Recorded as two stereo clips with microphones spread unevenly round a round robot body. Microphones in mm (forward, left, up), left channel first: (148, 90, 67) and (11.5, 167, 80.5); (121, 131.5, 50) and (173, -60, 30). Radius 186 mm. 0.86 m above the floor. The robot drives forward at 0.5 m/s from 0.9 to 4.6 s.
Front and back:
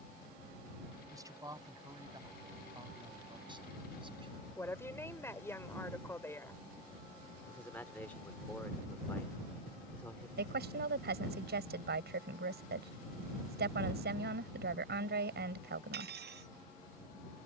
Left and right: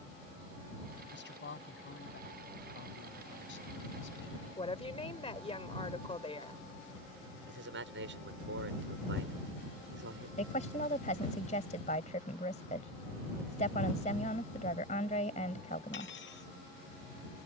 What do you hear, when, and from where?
1.1 s a man speaking: 85° left; by 4.5 s 95° left
4.6 s a woman speaking: 45° left
7.5 s a man speaking: 110° right
10.4 s a woman speaking: 175° left
15.9 s cutlery clinking: 165° left